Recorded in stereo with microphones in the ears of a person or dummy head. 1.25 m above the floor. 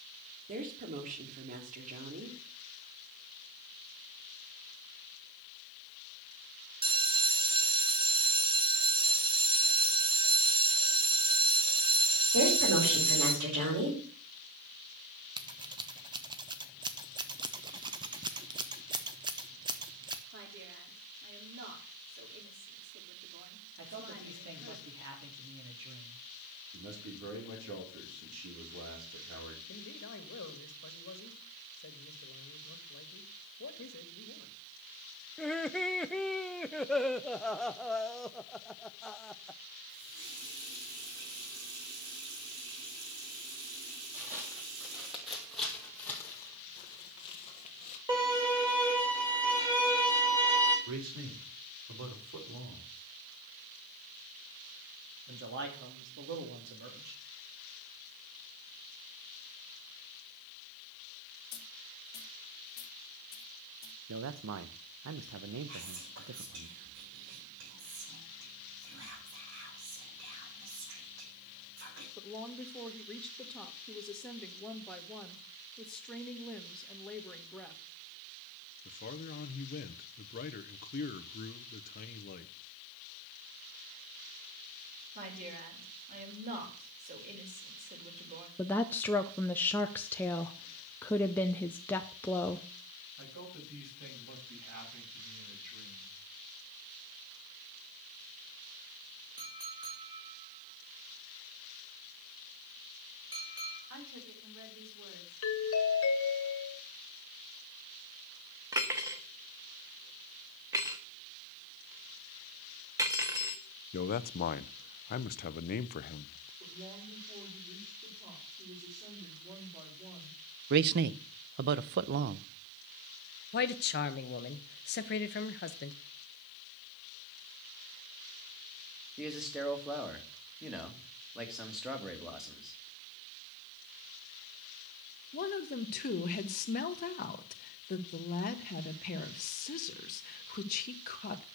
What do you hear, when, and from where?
0.5 s a woman speaking: 45° right (ahead or behind), 2.5 m
6.8 s a bell: 20° right (ahead or behind), 0.7 m
12.3 s a woman speaking: 60° right (ahead or behind), 6.5 m
15.4 s scissors: 20° right (ahead or behind), 0.6 m
20.3 s a woman speaking: 60° right (ahead or behind), 3.5 m
23.8 s a man speaking: 55° right (ahead or behind), 3.5 m
26.7 s a man speaking: 80° right, 4.5 m
29.7 s a man speaking: 60° left (ahead or behind), 2 m
35.4 s laughter: 5° left (ahead or behind), 0.6 m
39.9 s a running tap: 65° right (ahead or behind), 7 m
44.1 s footsteps: 15° right (ahead or behind), 2.5 m; by 48.0 s 40° left (ahead or behind), 1.9 m
48.1 s a violin: 20° right (ahead or behind), 3 m
50.9 s a man speaking: 80° right, 3.5 m
55.3 s a man speaking: 60° right (ahead or behind), 2.5 m
61.5 s a dropped coin: 25° left (ahead or behind), 1.4 m
64.1 s a man speaking: 85° right, 0.8 m
65.7 s whispering: 65° right (ahead or behind), 7 m
72.2 s a woman speaking: centre (ahead or behind), 1.8 m
78.8 s a man speaking: 45° left (ahead or behind), 0.8 m
85.2 s a woman speaking: 45° right (ahead or behind), 4 m
88.6 s a woman speaking: 10° left (ahead or behind), 0.6 m
93.2 s a man speaking: 65° right (ahead or behind), 6.5 m
99.4 s a clink: 20° right (ahead or behind), 3 m
103.9 s a woman speaking: 85° right, 4 m
105.4 s a doorbell: 65° left (ahead or behind), 1.5 m
108.7 s cutlery clinking: 15° right (ahead or behind), 1.3 m
113.9 s a man speaking: 50° left (ahead or behind), 0.5 m
116.6 s a woman speaking: 25° right (ahead or behind), 4 m
120.7 s a man speaking: 55° right (ahead or behind), 0.5 m
123.5 s a man speaking: 50° left (ahead or behind), 0.8 m
129.2 s a man speaking: centre (ahead or behind), 1.9 m
135.3 s a woman speaking: 45° left (ahead or behind), 1.2 m